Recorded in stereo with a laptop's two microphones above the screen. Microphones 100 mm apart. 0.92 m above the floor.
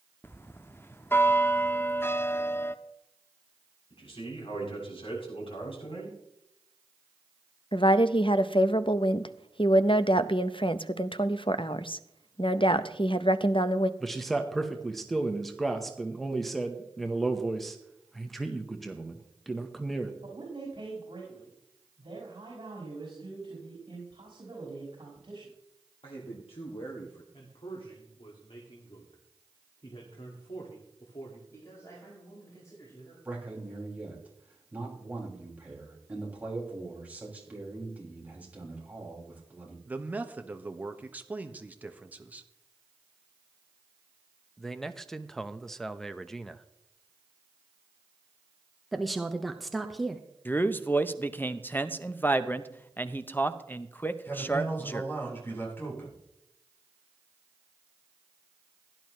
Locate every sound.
0.2 s a bell: 20° left (ahead or behind), 0.7 m
3.9 s a man speaking: 65° left (ahead or behind), 7.5 m
7.7 s a woman speaking: 60° left (ahead or behind), 0.6 m
14.0 s a man speaking: 5° left (ahead or behind), 0.9 m
20.2 s a man speaking: 55° right (ahead or behind), 5.5 m
26.0 s a man speaking: 65° left (ahead or behind), 1.8 m
27.3 s a man speaking: 65° left (ahead or behind), 1.8 m
31.5 s a man speaking: 30° left (ahead or behind), 5.5 m
33.2 s a man speaking: 15° right (ahead or behind), 5.5 m
39.9 s a man speaking: 15° right (ahead or behind), 1.2 m
44.6 s a man speaking: 5° left (ahead or behind), 0.8 m
48.9 s a woman speaking: centre (ahead or behind), 0.9 m
50.5 s a man speaking: 20° left (ahead or behind), 0.6 m
54.2 s a man speaking: 20° left (ahead or behind), 8.5 m